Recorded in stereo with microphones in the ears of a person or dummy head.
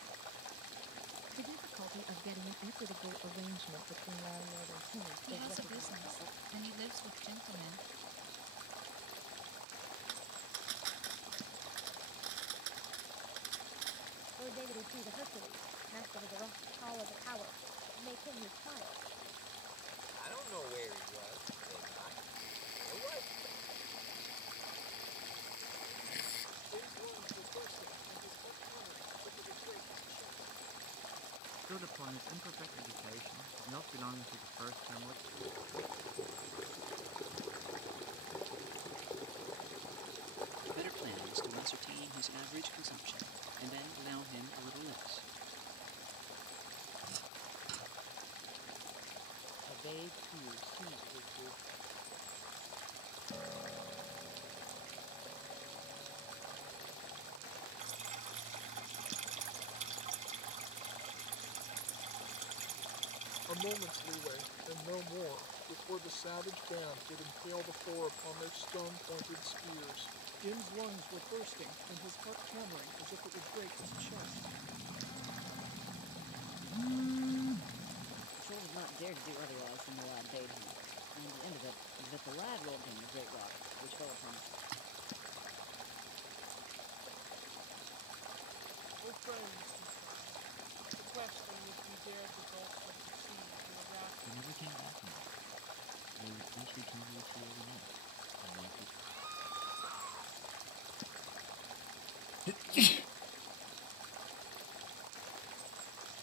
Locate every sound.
1.3 s a woman speaking: 75° right (ahead or behind); by 6.3 s 20° left (ahead or behind)
5.3 s a woman speaking: 70° right (ahead or behind)
10.1 s a dropped coin: 75° right (ahead or behind)
14.4 s a woman speaking: 5° left (ahead or behind)
20.2 s a man speaking: 5° left (ahead or behind)
22.4 s a buzzer: 50° left (ahead or behind)
26.7 s a woman speaking: 50° left (ahead or behind)
31.6 s a man speaking: 20° right (ahead or behind)
35.2 s boiling: 15° left (ahead or behind)
40.7 s a man speaking: 60° right (ahead or behind)
47.0 s a cupboard door: 60° right (ahead or behind)
49.7 s a woman speaking: 30° left (ahead or behind)
53.3 s a piano: 10° left (ahead or behind)
57.8 s dripping: 40° right (ahead or behind)
63.5 s a woman speaking: 30° left (ahead or behind)
70.4 s a woman speaking: 40° right (ahead or behind)
73.8 s a phone buzzing: 20° left (ahead or behind)
78.4 s a man speaking: 45° left (ahead or behind)
84.6 s a splash: 75° right (ahead or behind)
89.0 s a woman speaking: 40° right (ahead or behind)
94.2 s a man speaking: 25° left (ahead or behind)
99.0 s a scream: 15° right (ahead or behind)
102.5 s a sneeze: 40° left (ahead or behind)